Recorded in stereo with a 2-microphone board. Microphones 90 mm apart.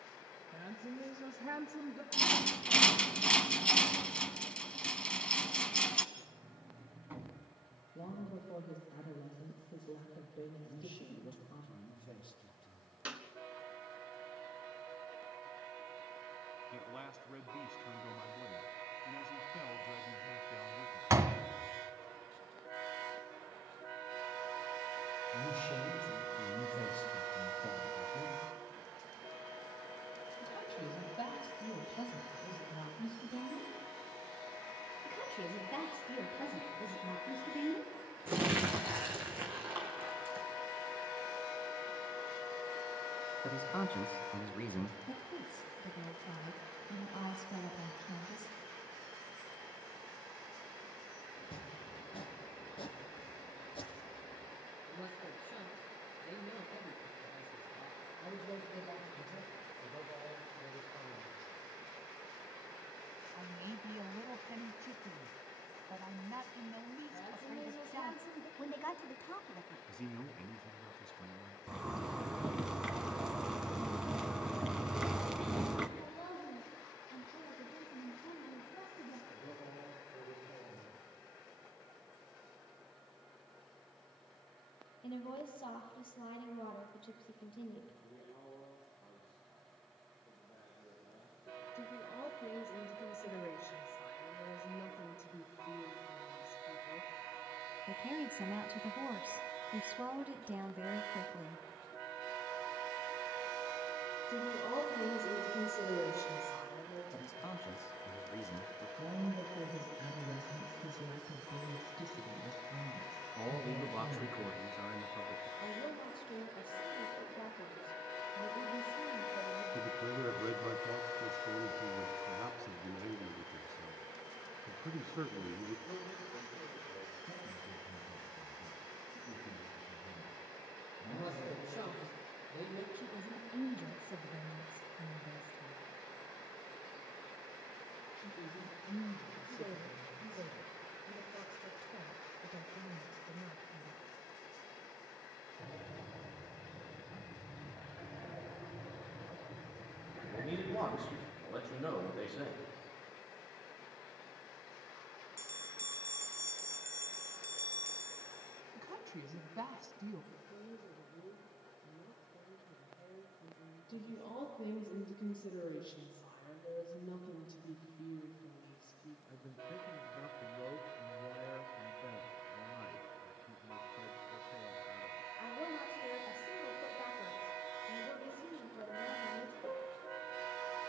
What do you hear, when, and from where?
0.5 s a woman speaking: 15° right (ahead or behind), 2.5 m; by 2.0 s 35° right (ahead or behind), 2.5 m
2.1 s a rattle: 10° left (ahead or behind), 1.2 m
6.2 s a sliding door: 20° right (ahead or behind), 2 m
8.0 s a woman speaking: 80° left, 5 m
10.6 s a man speaking: 75° left (ahead or behind), 5.5 m
13.1 s a clap: 15° right (ahead or behind), 2 m
16.7 s a man speaking: 5° left (ahead or behind), 1.3 m
21.1 s a door slam: 35° right (ahead or behind), 1.0 m
25.3 s a man speaking: 15° left (ahead or behind), 6.5 m
30.4 s a woman speaking: 75° left (ahead or behind), 5.5 m
35.0 s a woman speaking: 15° left (ahead or behind), 5 m
38.3 s crumpling: 25° right (ahead or behind), 3.5 m
43.4 s a man speaking: 20° left (ahead or behind), 1.5 m
45.1 s a woman speaking: 50° left (ahead or behind), 4 m
51.4 s chopping: 85° left, 2.5 m
54.9 s a man speaking: 20° left (ahead or behind), 4.5 m
58.2 s a man speaking: 5° left (ahead or behind), 8.5 m
59.8 s a man speaking: 10° left (ahead or behind), 6 m
63.3 s a man speaking: 30° right (ahead or behind), 1.2 m
67.1 s a woman speaking: 60° left (ahead or behind), 4.5 m
68.6 s a woman speaking: 25° left (ahead or behind), 1.2 m
69.9 s a man speaking: 10° left (ahead or behind), 1.5 m
71.7 s a zipper: 5° right (ahead or behind), 1.7 m
76.0 s a woman speaking: 50° left (ahead or behind), 6 m
79.3 s a man speaking: 60° left (ahead or behind), 7 m
85.0 s a woman speaking: 75° left (ahead or behind), 5 m
88.0 s a man speaking: 25° left (ahead or behind), 9.5 m
91.8 s a woman speaking: 30° left (ahead or behind), 3 m
97.9 s a woman speaking: 20° right (ahead or behind), 1.1 m
104.3 s a woman speaking: 35° left (ahead or behind), 6.5 m
107.1 s a man speaking: 35° left (ahead or behind), 1.5 m
109.0 s a woman speaking: 45° right (ahead or behind), 4 m
113.4 s a man speaking: centre (ahead or behind), 2 m
115.6 s a woman speaking: 75° left (ahead or behind), 7 m
119.7 s a man speaking: 40° right (ahead or behind), 1.6 m
125.9 s a man speaking: 50° left (ahead or behind), 10 m
127.3 s a man speaking: 70° left (ahead or behind), 6 m
131.1 s a man speaking: 35° left (ahead or behind), 8.5 m
132.9 s a woman speaking: 20° right (ahead or behind), 2 m
138.2 s a woman speaking: 65° left (ahead or behind), 4.5 m
139.5 s a woman speaking: 65° right (ahead or behind), 2.5 m
145.6 s breathing: 5° right (ahead or behind), 6 m
150.2 s a man speaking: centre (ahead or behind), 8 m
155.4 s a bell: 30° right (ahead or behind), 0.5 m
158.8 s a woman speaking: 40° right (ahead or behind), 1.9 m
160.3 s a woman speaking: 50° left (ahead or behind), 4 m
163.9 s a woman speaking: 60° left (ahead or behind), 5 m
169.3 s a man speaking: 15° left (ahead or behind), 1.9 m
175.4 s a woman speaking: 20° left (ahead or behind), 7.5 m
179.6 s a piano: centre (ahead or behind), 0.8 m